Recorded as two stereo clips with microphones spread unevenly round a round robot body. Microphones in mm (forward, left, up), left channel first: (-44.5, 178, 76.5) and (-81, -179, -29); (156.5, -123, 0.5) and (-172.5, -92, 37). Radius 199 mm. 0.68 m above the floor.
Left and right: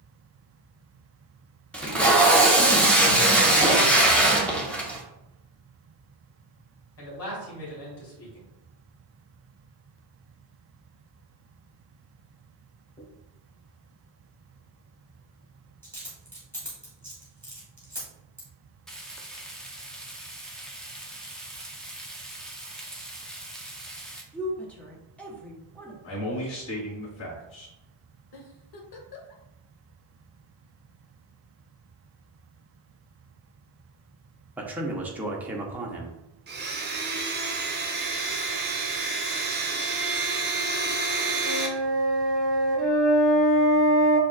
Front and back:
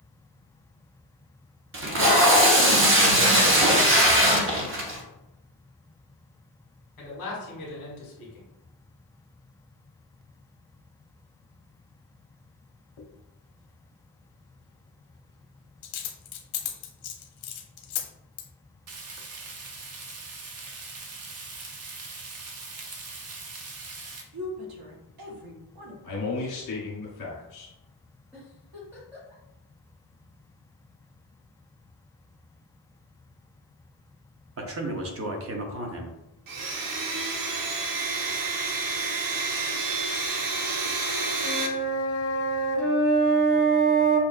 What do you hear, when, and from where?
1.7 s tape being pulled: 165° right, 1.0 m
7.0 s a man speaking: 25° left, 1.9 m
13.0 s a dropped coin: straight ahead, 0.8 m
18.9 s frying: 165° right, 0.7 m
24.3 s a woman speaking: 175° left, 1.3 m
26.0 s a man speaking: 25° left, 2 m
28.3 s a giggle: 90° left, 0.9 m
34.6 s a man speaking: 155° right, 0.8 m
36.5 s a blender: 160° right, 0.7 m
41.4 s a flute: 20° right, 0.9 m